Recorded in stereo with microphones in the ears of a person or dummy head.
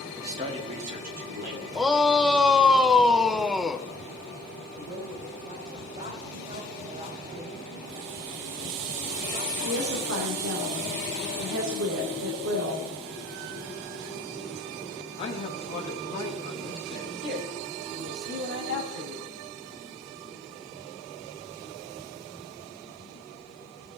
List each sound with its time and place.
0.2 s a man speaking: 15° right (ahead or behind), 1.4 m; by 1.6 s 55° right (ahead or behind), 2.5 m
1.8 s a shout: 5° right (ahead or behind), 0.8 m
4.8 s a woman speaking: 35° right (ahead or behind), 6 m
9.6 s a woman speaking: 80° right, 2.5 m
15.2 s a man speaking: 40° left (ahead or behind), 1.5 m
17.2 s a woman speaking: 65° right (ahead or behind), 3.5 m